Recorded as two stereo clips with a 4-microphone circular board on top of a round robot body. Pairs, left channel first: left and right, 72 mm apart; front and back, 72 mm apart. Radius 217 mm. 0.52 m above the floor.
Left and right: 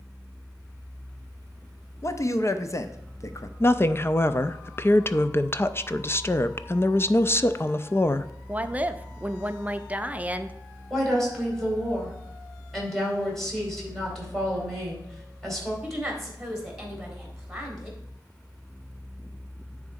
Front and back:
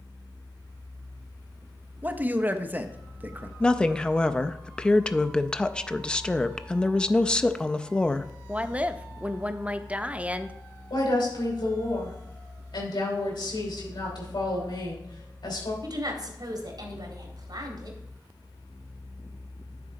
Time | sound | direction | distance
2.0 | a man speaking | 120° left | 1.0 m
3.6 | a woman speaking | 65° left | 0.7 m
8.5 | a woman speaking | 130° right | 0.8 m
10.9 | a woman speaking | 5° left | 4 m
15.8 | a woman speaking | 175° right | 1.9 m